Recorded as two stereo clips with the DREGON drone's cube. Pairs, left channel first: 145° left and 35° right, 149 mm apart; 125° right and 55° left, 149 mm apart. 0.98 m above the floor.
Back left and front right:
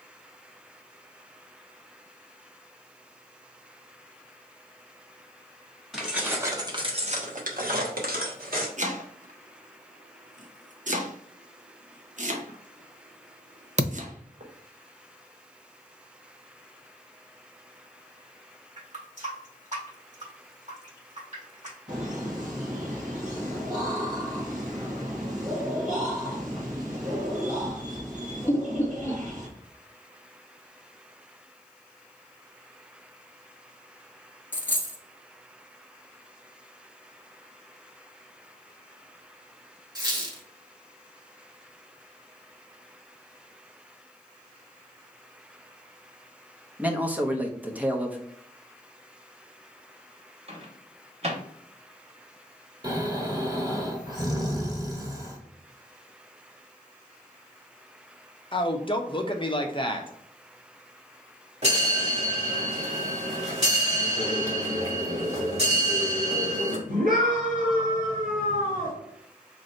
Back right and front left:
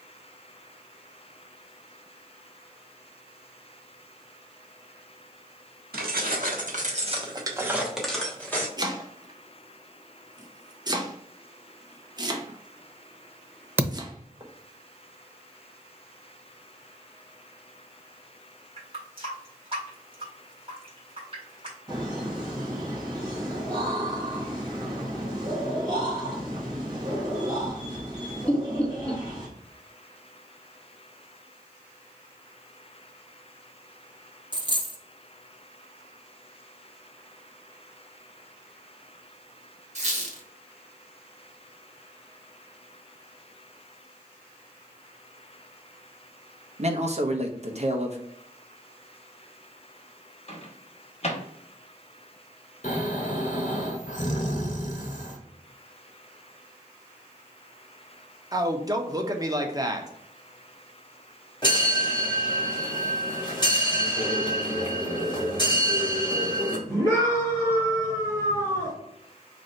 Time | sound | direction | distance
5.9 | keys jangling | 55° left | 1.2 m
8.8 | chopping | 5° right | 0.6 m
13.8 | a thud | 20° right | 0.9 m
18.8 | a running tap | straight ahead | 1.7 m
21.9 | laughter | 5° right | 1.5 m
28.5 | laughter | 165° left | 0.6 m
34.5 | a dropped coin | 80° left | 1.1 m
40.0 | a squeak | 25° left | 1.0 m
46.8 | a man speaking | 40° left | 0.7 m
50.5 | a microwave | 80° right | 0.9 m
52.8 | snoring | 95° right | 1.1 m
58.5 | a man speaking | 110° left | 0.6 m
61.6 | a bell | 70° right | 1.2 m
66.9 | a scream | 15° right | 1.9 m